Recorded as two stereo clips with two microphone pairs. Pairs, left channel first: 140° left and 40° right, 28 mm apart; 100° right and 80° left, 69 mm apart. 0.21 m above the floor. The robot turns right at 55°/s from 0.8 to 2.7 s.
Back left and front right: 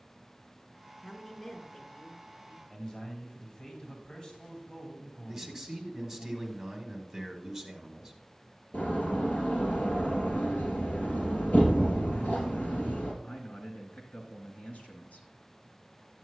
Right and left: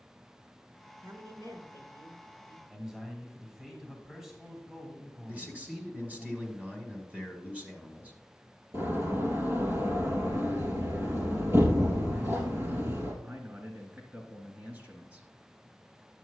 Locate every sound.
1.0 s a woman speaking: 35° left, 2 m; by 2.6 s 120° left, 2 m
2.7 s a man speaking: 160° left, 1.8 m
5.3 s a man speaking: 30° left, 1.6 m
8.7 s a door slam: 130° left, 3.5 m
13.2 s a man speaking: 140° left, 2 m